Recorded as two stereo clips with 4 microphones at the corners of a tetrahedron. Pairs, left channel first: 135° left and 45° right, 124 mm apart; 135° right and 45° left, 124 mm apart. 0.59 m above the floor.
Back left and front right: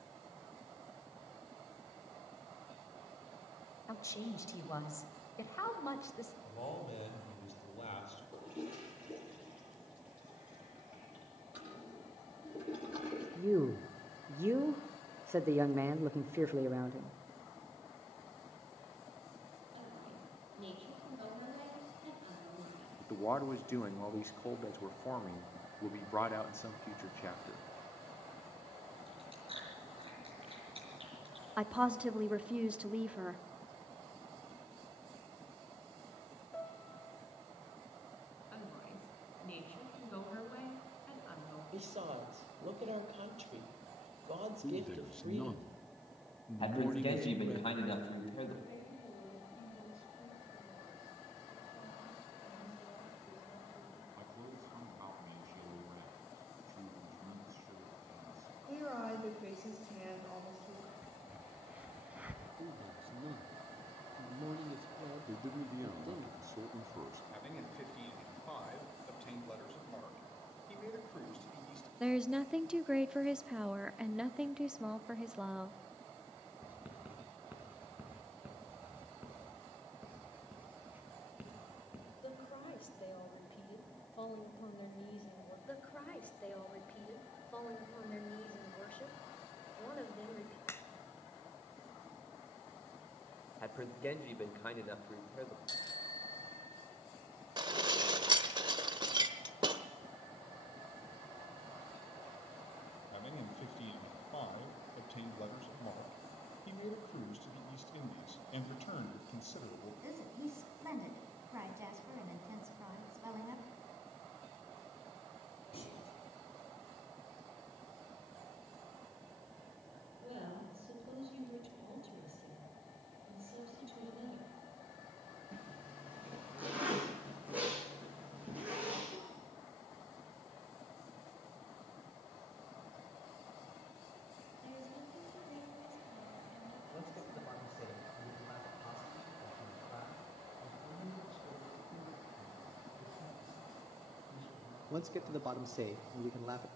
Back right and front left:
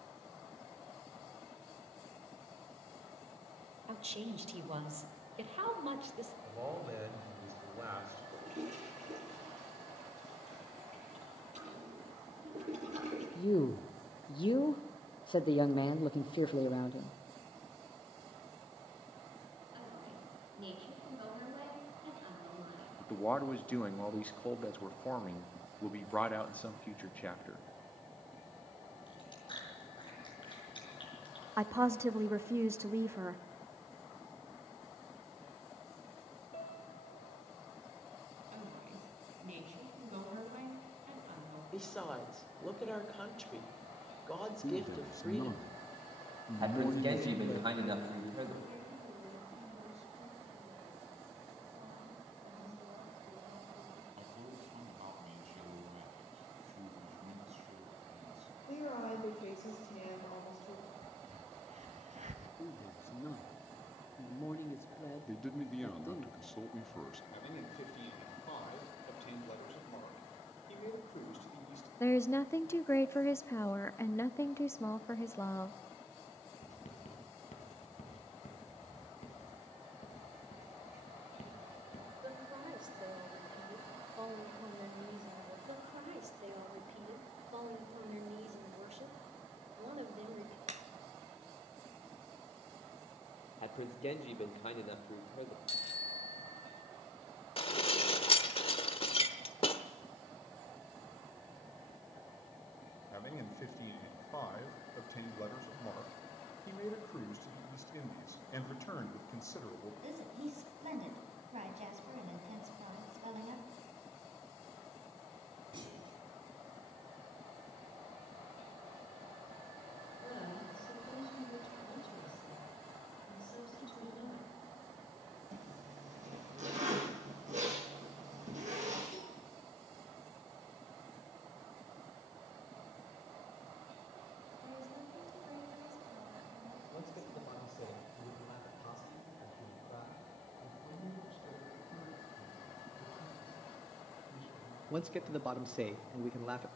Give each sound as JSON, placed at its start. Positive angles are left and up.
{"t": 3.9, "sound": "a woman speaking", "azimuth_deg": 70, "distance_m": 2.0}
{"t": 6.4, "sound": "a man speaking", "azimuth_deg": 115, "distance_m": 4.0}
{"t": 8.3, "sound": "a toilet flushing", "azimuth_deg": 30, "distance_m": 9.5}
{"t": 13.3, "sound": "a man speaking", "azimuth_deg": -105, "distance_m": 0.9}
{"t": 19.7, "sound": "a woman speaking", "azimuth_deg": -5, "distance_m": 7.0}
{"t": 23.0, "sound": "a man speaking", "azimuth_deg": 165, "distance_m": 1.3}
{"t": 29.1, "sound": "chewing", "azimuth_deg": -90, "distance_m": 6.0}
{"t": 31.6, "sound": "a woman speaking", "azimuth_deg": 15, "distance_m": 0.8}
{"t": 36.5, "sound": "a piano", "azimuth_deg": -145, "distance_m": 1.7}
{"t": 38.5, "sound": "a woman speaking", "azimuth_deg": 55, "distance_m": 5.0}
{"t": 41.7, "sound": "a woman speaking", "azimuth_deg": -50, "distance_m": 2.5}
{"t": 44.6, "sound": "a man speaking", "azimuth_deg": -150, "distance_m": 0.9}
{"t": 46.6, "sound": "a man speaking", "azimuth_deg": 90, "distance_m": 4.0}
{"t": 48.7, "sound": "a woman speaking", "azimuth_deg": 70, "distance_m": 9.5}
{"t": 54.2, "sound": "a man speaking", "azimuth_deg": 20, "distance_m": 4.0}
{"t": 58.6, "sound": "a woman speaking", "azimuth_deg": -130, "distance_m": 2.5}
{"t": 61.0, "sound": "a crack", "azimuth_deg": 35, "distance_m": 1.2}
{"t": 62.6, "sound": "a man speaking", "azimuth_deg": -70, "distance_m": 1.1}
{"t": 65.3, "sound": "a man speaking", "azimuth_deg": -50, "distance_m": 1.1}
{"t": 67.3, "sound": "a man speaking", "azimuth_deg": -140, "distance_m": 3.0}
{"t": 72.0, "sound": "a woman speaking", "azimuth_deg": -115, "distance_m": 0.6}
{"t": 76.6, "sound": "writing", "azimuth_deg": -120, "distance_m": 3.5}
{"t": 82.2, "sound": "a woman speaking", "azimuth_deg": 95, "distance_m": 3.0}
{"t": 85.7, "sound": "a woman speaking", "azimuth_deg": 55, "distance_m": 2.0}
{"t": 90.7, "sound": "a crack", "azimuth_deg": 65, "distance_m": 0.8}
{"t": 93.6, "sound": "a man speaking", "azimuth_deg": -150, "distance_m": 1.8}
{"t": 95.7, "sound": "a bicycle bell", "azimuth_deg": -175, "distance_m": 2.5}
{"t": 97.6, "sound": "dishes clattering", "azimuth_deg": -95, "distance_m": 1.1}
{"t": 103.1, "sound": "a man speaking", "azimuth_deg": 160, "distance_m": 2.0}
{"t": 110.0, "sound": "a woman speaking", "azimuth_deg": 25, "distance_m": 3.5}
{"t": 115.7, "sound": "a clunk", "azimuth_deg": 90, "distance_m": 5.0}
{"t": 120.2, "sound": "a woman speaking", "azimuth_deg": -85, "distance_m": 9.5}
{"t": 125.5, "sound": "a zipper", "azimuth_deg": 30, "distance_m": 6.5}
{"t": 129.1, "sound": "a cowbell", "azimuth_deg": -120, "distance_m": 6.0}
{"t": 134.6, "sound": "a woman speaking", "azimuth_deg": 105, "distance_m": 4.5}
{"t": 136.9, "sound": "a man speaking", "azimuth_deg": -150, "distance_m": 3.0}
{"t": 140.8, "sound": "a man speaking", "azimuth_deg": -95, "distance_m": 5.0}
{"t": 144.9, "sound": "a man speaking", "azimuth_deg": -30, "distance_m": 0.7}